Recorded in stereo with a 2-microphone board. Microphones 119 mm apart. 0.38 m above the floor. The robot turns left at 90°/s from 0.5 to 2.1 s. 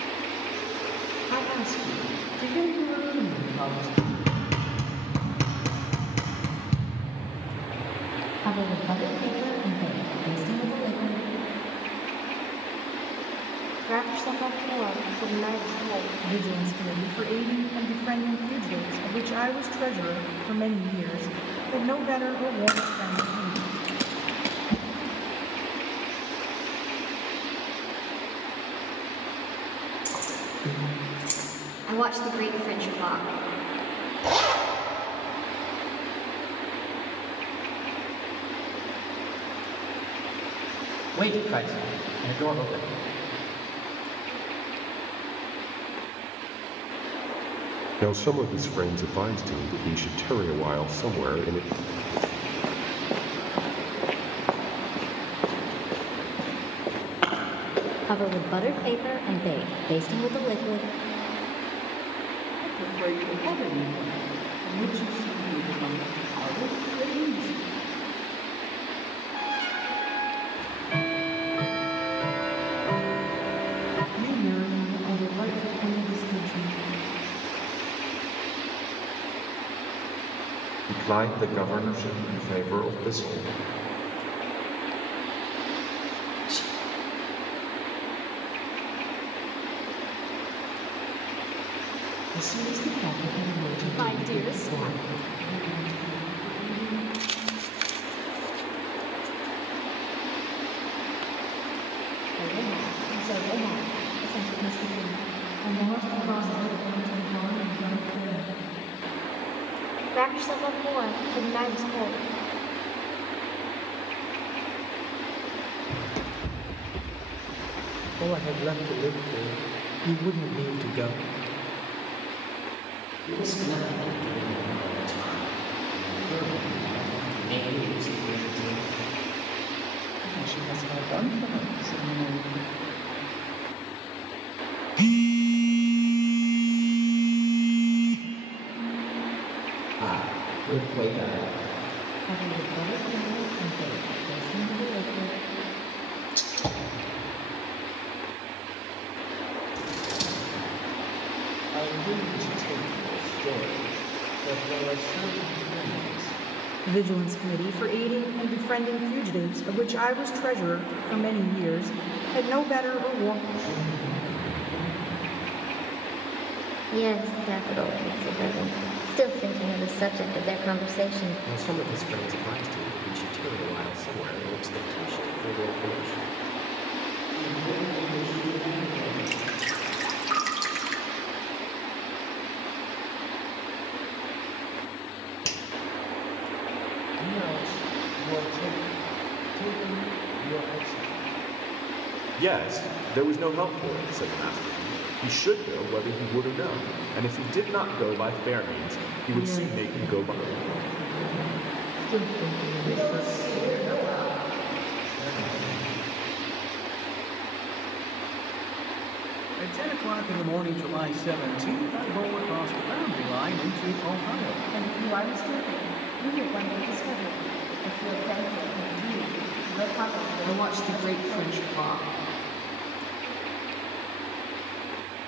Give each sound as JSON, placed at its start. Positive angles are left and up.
{"t": 1.3, "sound": "a woman speaking", "azimuth_deg": 95, "distance_m": 4.0}
{"t": 4.0, "sound": "hammering", "side_deg": 85, "distance_m": 2.5}
{"t": 8.4, "sound": "a woman speaking", "side_deg": 25, "distance_m": 3.0}
{"t": 13.9, "sound": "a woman speaking", "side_deg": -15, "distance_m": 1.8}
{"t": 16.2, "sound": "a woman speaking", "side_deg": -20, "distance_m": 1.3}
{"t": 22.7, "sound": "chewing", "side_deg": -25, "distance_m": 1.4}
{"t": 24.7, "sound": "a whoosh", "side_deg": 60, "distance_m": 0.6}
{"t": 30.1, "sound": "keys jangling", "side_deg": 15, "distance_m": 2.0}
{"t": 31.9, "sound": "a woman speaking", "side_deg": -15, "distance_m": 3.0}
{"t": 34.2, "sound": "a zipper", "side_deg": -5, "distance_m": 5.5}
{"t": 41.2, "sound": "a man speaking", "side_deg": 35, "distance_m": 1.8}
{"t": 48.0, "sound": "a man speaking", "side_deg": -20, "distance_m": 0.8}
{"t": 51.7, "sound": "footsteps", "side_deg": -40, "distance_m": 0.7}
{"t": 58.0, "sound": "a woman speaking", "side_deg": 20, "distance_m": 0.8}
{"t": 62.6, "sound": "a woman speaking", "side_deg": -25, "distance_m": 2.5}
{"t": 69.0, "sound": "a trumpet", "side_deg": -30, "distance_m": 3.5}
{"t": 70.6, "sound": "ticking", "side_deg": 10, "distance_m": 0.7}
{"t": 74.2, "sound": "a woman speaking", "side_deg": 25, "distance_m": 2.5}
{"t": 80.9, "sound": "a man speaking", "side_deg": 25, "distance_m": 1.4}
{"t": 86.5, "sound": "whispering", "side_deg": 5, "distance_m": 1.3}
{"t": 92.3, "sound": "a woman speaking", "side_deg": 60, "distance_m": 3.0}
{"t": 93.9, "sound": "a woman speaking", "side_deg": 25, "distance_m": 0.8}
{"t": 95.4, "sound": "a woman speaking", "side_deg": 45, "distance_m": 1.8}
{"t": 97.1, "sound": "crumpling", "side_deg": -55, "distance_m": 0.6}
{"t": 102.4, "sound": "a woman speaking", "side_deg": 40, "distance_m": 1.9}
{"t": 105.8, "sound": "a woman speaking", "side_deg": 65, "distance_m": 3.5}
{"t": 110.2, "sound": "a woman speaking", "side_deg": 10, "distance_m": 1.2}
{"t": 115.9, "sound": "running footsteps", "side_deg": 75, "distance_m": 1.4}
{"t": 118.2, "sound": "a man speaking", "side_deg": 0, "distance_m": 1.0}
{"t": 123.3, "sound": "a man speaking", "side_deg": 70, "distance_m": 7.5}
{"t": 130.2, "sound": "a woman speaking", "side_deg": -40, "distance_m": 1.4}
{"t": 135.0, "sound": "a phone buzzing", "side_deg": 35, "distance_m": 0.9}
{"t": 140.0, "sound": "a man speaking", "side_deg": -50, "distance_m": 3.0}
{"t": 142.3, "sound": "a woman speaking", "side_deg": 60, "distance_m": 2.0}
{"t": 146.3, "sound": "a gunshot", "side_deg": 15, "distance_m": 1.3}
{"t": 149.8, "sound": "scissors", "side_deg": -5, "distance_m": 4.0}
{"t": 151.7, "sound": "a man speaking", "side_deg": -10, "distance_m": 2.0}
{"t": 156.9, "sound": "a woman speaking", "side_deg": 20, "distance_m": 0.8}
{"t": 163.4, "sound": "a man speaking", "side_deg": 80, "distance_m": 6.5}
{"t": 166.9, "sound": "a woman speaking", "side_deg": 10, "distance_m": 0.9}
{"t": 171.5, "sound": "a man speaking", "side_deg": 5, "distance_m": 1.4}
{"t": 177.3, "sound": "a man speaking", "side_deg": 55, "distance_m": 7.0}
{"t": 179.3, "sound": "dripping", "side_deg": -5, "distance_m": 1.5}
{"t": 185.4, "sound": "a finger snap", "side_deg": 25, "distance_m": 0.7}
{"t": 187.2, "sound": "a man speaking", "side_deg": 15, "distance_m": 1.8}
{"t": 192.4, "sound": "a man speaking", "side_deg": -30, "distance_m": 0.9}
{"t": 199.3, "sound": "a woman speaking", "side_deg": 15, "distance_m": 3.0}
{"t": 202.8, "sound": "a man speaking", "side_deg": -30, "distance_m": 5.5}
{"t": 209.6, "sound": "a man speaking", "side_deg": -10, "distance_m": 1.2}
{"t": 214.7, "sound": "a woman speaking", "side_deg": 40, "distance_m": 2.0}
{"t": 220.4, "sound": "a woman speaking", "side_deg": 70, "distance_m": 2.5}